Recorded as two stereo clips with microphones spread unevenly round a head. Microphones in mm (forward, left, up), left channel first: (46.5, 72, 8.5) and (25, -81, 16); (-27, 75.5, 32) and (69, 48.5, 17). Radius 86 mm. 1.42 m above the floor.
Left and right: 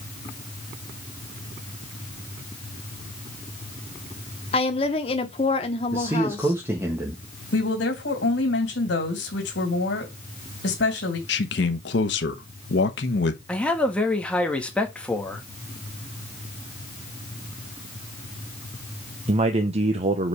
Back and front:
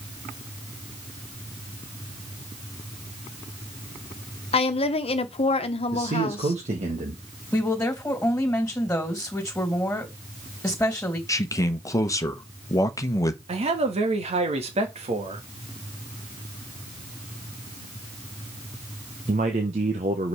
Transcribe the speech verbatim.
I am living in a poor and humble house. The sea house. is close to Hindon. We will therefore only mention those which were more especially. She came closer, walking with. I have a very high respect for. You might indeed hold a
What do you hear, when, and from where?
4.5 s a woman speaking: 145° left, 1.0 m
5.9 s a man speaking: 25° right, 1.6 m
7.5 s a woman speaking: 90° left, 2.5 m
11.3 s a man speaking: 110° left, 1.0 m
13.5 s a man speaking: straight ahead, 1.7 m
19.3 s a man speaking: 50° right, 0.9 m